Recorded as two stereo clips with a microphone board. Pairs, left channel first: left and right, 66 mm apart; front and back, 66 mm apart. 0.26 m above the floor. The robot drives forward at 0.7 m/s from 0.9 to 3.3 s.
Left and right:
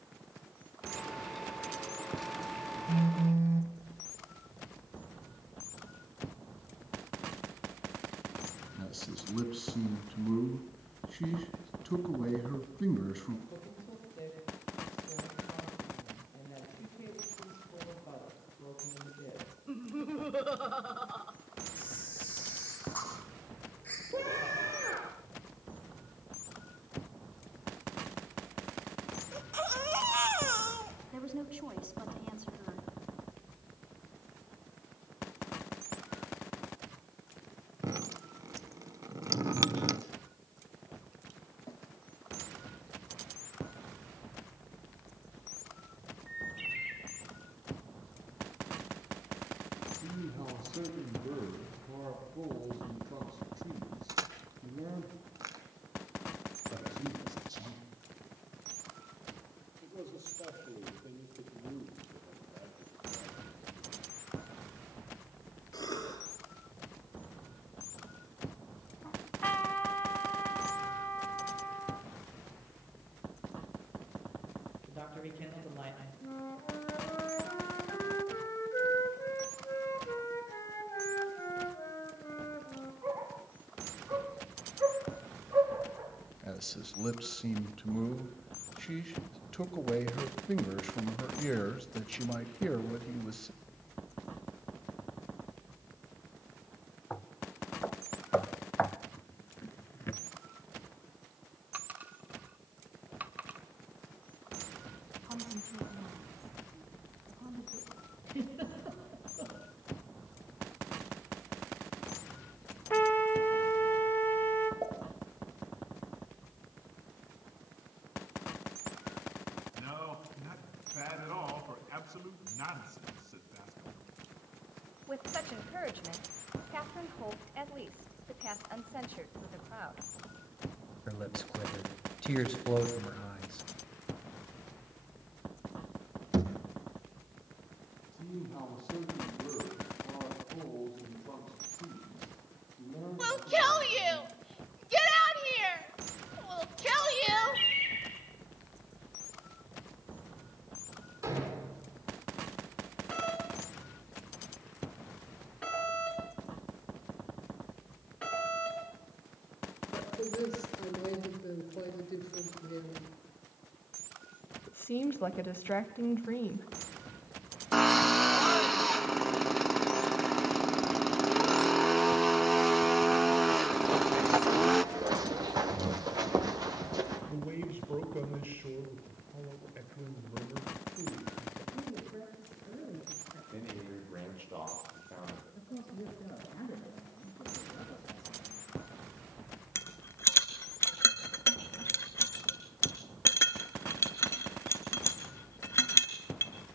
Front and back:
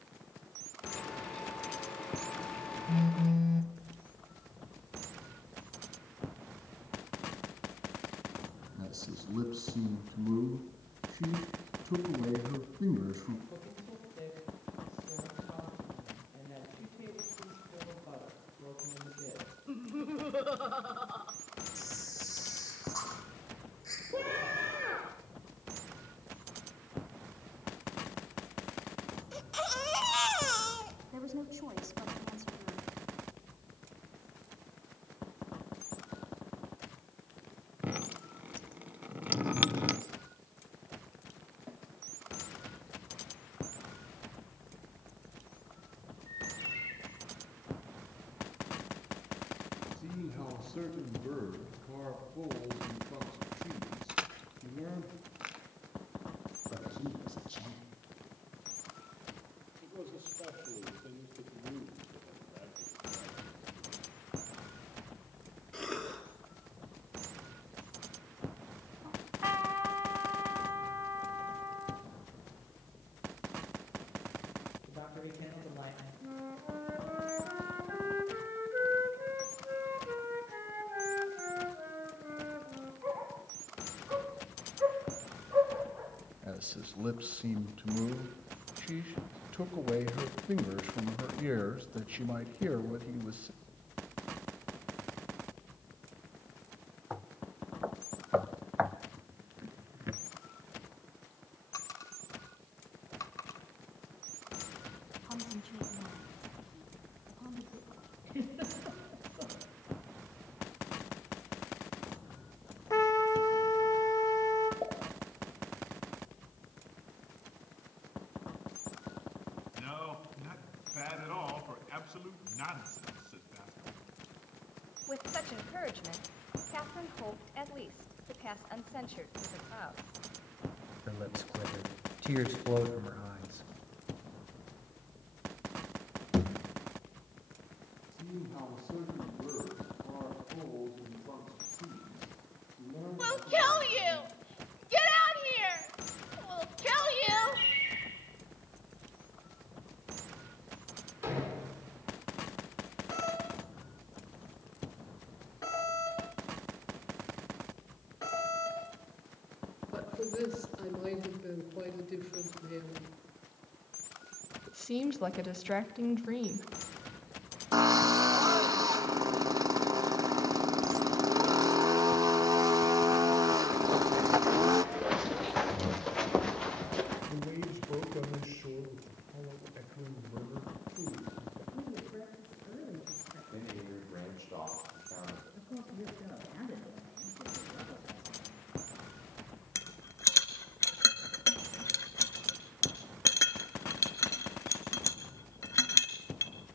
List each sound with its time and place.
2.9 s a phone buzzing: 75° right, 1.2 m; by 3.8 s 95° right, 1.1 m
8.8 s a man speaking: 175° right, 2.5 m
13.5 s a woman speaking: 45° left, 7.5 m
19.7 s laughter: 145° right, 0.9 m
21.8 s a camera shutter: 25° left, 6 m
24.1 s a scream: 125° right, 9 m
29.3 s a baby crying: 85° right, 1.1 m
31.1 s a woman speaking: 150° right, 3 m
37.8 s dripping: 115° right, 0.7 m
41.7 s a snare drum: 115° left, 2 m
46.3 s a bird: 5° right, 3 m
50.0 s a man speaking: 85° right, 3.5 m
54.1 s crushing: 105° right, 1.1 m
56.7 s a man speaking: 70° right, 8 m
59.8 s a man speaking: 120° right, 6.5 m
65.7 s a cough: 80° left, 4.5 m
69.0 s a trumpet: 145° left, 1.8 m
74.9 s a man speaking: 25° right, 6.5 m
76.2 s a flute: 125° left, 2.5 m
83.0 s a dog barking: 120° right, 5.5 m
86.4 s a man speaking: 165° left, 0.9 m
97.1 s knocking: 135° left, 0.6 m
99.1 s a drawer: 135° left, 0.7 m
101.7 s a dropped coin: 25° right, 1.1 m
105.3 s a woman speaking: 95° right, 2.5 m
108.3 s a giggle: 125° right, 4 m
112.9 s a trumpet: 30° left, 1.7 m
114.8 s a pop: 95° right, 3.5 m
119.7 s a man speaking: 105° right, 3 m
125.1 s a woman speaking: 50° right, 1.2 m
131.1 s a man speaking: 160° left, 1.3 m
136.3 s a thud: 90° right, 1.8 m
138.1 s a man speaking: 15° left, 9 m
143.2 s a shout: 10° left, 1.0 m
147.2 s a bird: 15° left, 7.5 m
151.2 s a door slam: 125° right, 6 m
153.1 s a doorbell: 20° left, 5.5 m
159.9 s a woman speaking: 85° left, 4.5 m
164.7 s a woman speaking: 85° left, 1.1 m
167.7 s a drill: straight behind, 1.1 m
173.8 s running footsteps: 165° right, 1.4 m; by 177.2 s 70° right, 4 m
177.3 s a man speaking: 140° right, 4 m
181.7 s a woman speaking: 55° right, 4.5 m
183.5 s a man speaking: 30° right, 8 m
185.6 s a man speaking: 80° left, 4 m
189.8 s a rattle: 40° left, 1.1 m